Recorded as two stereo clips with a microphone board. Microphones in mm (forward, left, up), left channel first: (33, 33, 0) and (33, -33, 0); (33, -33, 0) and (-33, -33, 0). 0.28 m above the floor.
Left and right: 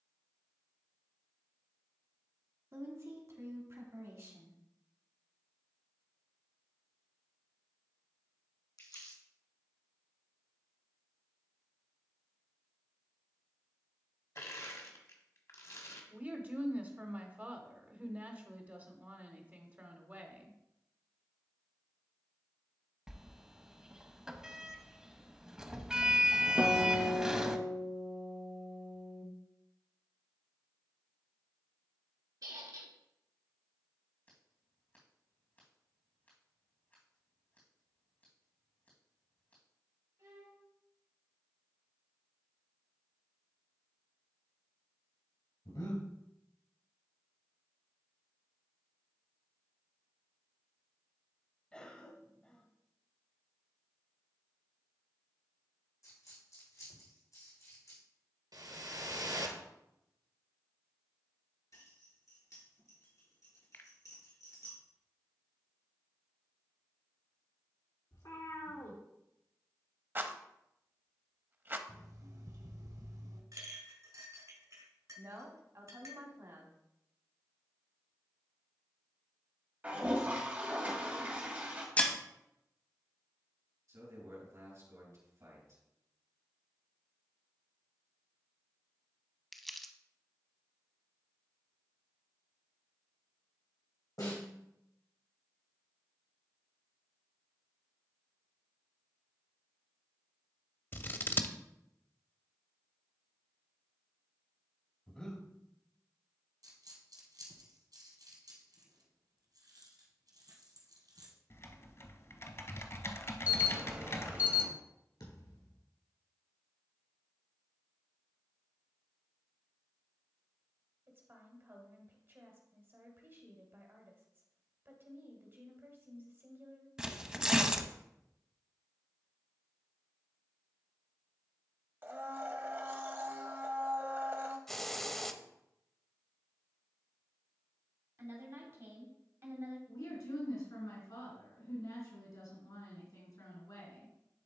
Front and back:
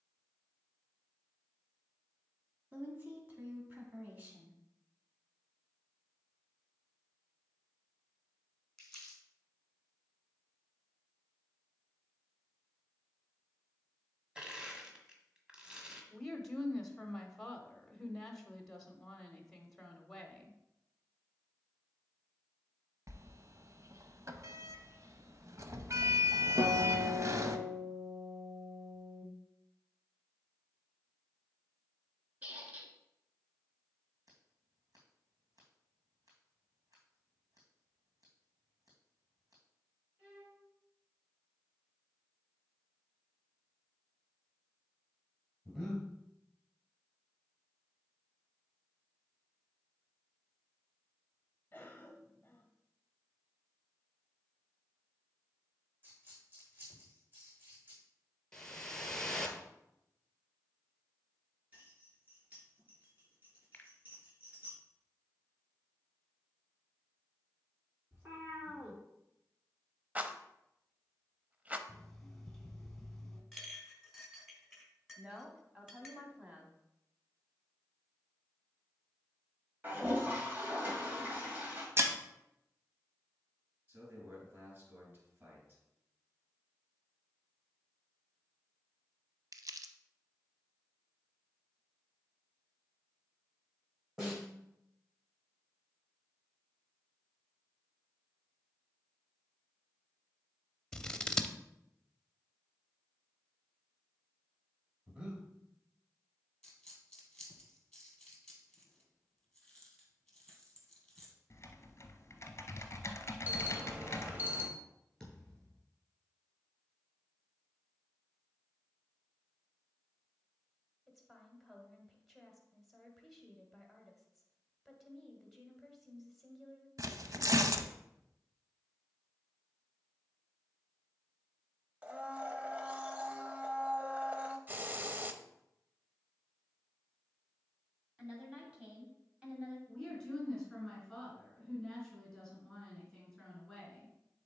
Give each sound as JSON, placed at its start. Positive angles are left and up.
{"t": 2.7, "sound": "a woman speaking", "azimuth_deg": -125, "distance_m": 2.0}
{"t": 8.8, "sound": "crumpling", "azimuth_deg": 85, "distance_m": 4.0}
{"t": 14.3, "sound": "crushing", "azimuth_deg": 110, "distance_m": 1.4}
{"t": 16.1, "sound": "a woman speaking", "azimuth_deg": -80, "distance_m": 1.0}
{"t": 23.1, "sound": "a sliding door", "azimuth_deg": -170, "distance_m": 0.6}
{"t": 26.6, "sound": "a guitar", "azimuth_deg": -155, "distance_m": 1.6}
{"t": 32.4, "sound": "a squeak", "azimuth_deg": -115, "distance_m": 1.4}
{"t": 34.3, "sound": "scissors", "azimuth_deg": 150, "distance_m": 3.0}
{"t": 40.2, "sound": "a violin", "azimuth_deg": -110, "distance_m": 3.0}
{"t": 45.6, "sound": "breathing", "azimuth_deg": 95, "distance_m": 3.5}
{"t": 51.7, "sound": "a cough", "azimuth_deg": 25, "distance_m": 1.0}
{"t": 56.0, "sound": "a dropped coin", "azimuth_deg": 120, "distance_m": 4.5}
{"t": 58.5, "sound": "a whoosh", "azimuth_deg": -80, "distance_m": 1.1}
{"t": 61.7, "sound": "keys jangling", "azimuth_deg": 115, "distance_m": 3.5}
{"t": 63.7, "sound": "a finger snap", "azimuth_deg": 60, "distance_m": 1.3}
{"t": 68.1, "sound": "a cat meowing", "azimuth_deg": 115, "distance_m": 4.5}
{"t": 70.2, "sound": "a rattle", "azimuth_deg": -130, "distance_m": 0.6}
{"t": 71.9, "sound": "an alarm clock", "azimuth_deg": -85, "distance_m": 1.3}
{"t": 73.5, "sound": "a clink", "azimuth_deg": -90, "distance_m": 1.8}
{"t": 75.2, "sound": "a woman speaking", "azimuth_deg": -115, "distance_m": 1.6}
{"t": 79.8, "sound": "a toilet flushing", "azimuth_deg": -145, "distance_m": 1.9}
{"t": 82.0, "sound": "breaking glass", "azimuth_deg": 150, "distance_m": 0.9}
{"t": 83.9, "sound": "a man speaking", "azimuth_deg": -125, "distance_m": 3.5}
{"t": 89.5, "sound": "crumpling", "azimuth_deg": 175, "distance_m": 0.6}
{"t": 94.2, "sound": "a snare drum", "azimuth_deg": 95, "distance_m": 4.0}
{"t": 100.9, "sound": "scissors", "azimuth_deg": 70, "distance_m": 0.5}
{"t": 105.1, "sound": "breathing", "azimuth_deg": 140, "distance_m": 1.4}
{"t": 106.6, "sound": "a dropped coin", "azimuth_deg": -85, "distance_m": 2.0}
{"t": 111.5, "sound": "typing on a keyboard", "azimuth_deg": 45, "distance_m": 0.8}
{"t": 113.5, "sound": "an alarm", "azimuth_deg": -140, "distance_m": 0.9}
{"t": 115.2, "sound": "a thud", "azimuth_deg": 80, "distance_m": 4.0}
{"t": 121.1, "sound": "a woman speaking", "azimuth_deg": -90, "distance_m": 1.6}
{"t": 127.0, "sound": "tearing paper", "azimuth_deg": -170, "distance_m": 0.6}
{"t": 132.0, "sound": "a blender", "azimuth_deg": -130, "distance_m": 0.8}
{"t": 134.7, "sound": "a hiss", "azimuth_deg": 165, "distance_m": 0.5}
{"t": 138.2, "sound": "a woman speaking", "azimuth_deg": -115, "distance_m": 2.0}
{"t": 139.9, "sound": "a woman speaking", "azimuth_deg": 85, "distance_m": 3.5}